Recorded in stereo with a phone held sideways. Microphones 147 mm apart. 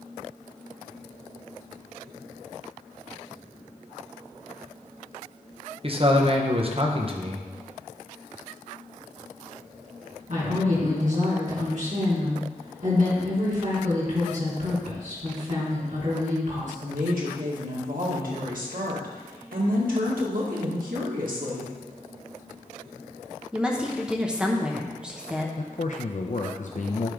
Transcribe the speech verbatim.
You saw the man who was talking to me. I ardently desired to understand them, and bent every faculty towards that purpose, but found it utterly impossible. The Major gave an involuntary start, and then turned to look at him curiously. You must eat your dinner somewhere, she said. A portion of the work is being more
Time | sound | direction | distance
5.8 | a man speaking | 40° right (ahead or behind) | 1.0 m
10.3 | a woman speaking | 60° right (ahead or behind) | 4 m
16.8 | a woman speaking | 75° right (ahead or behind) | 2 m
23.5 | a woman speaking | 5° right (ahead or behind) | 0.9 m
25.6 | a man speaking | 60° left (ahead or behind) | 0.6 m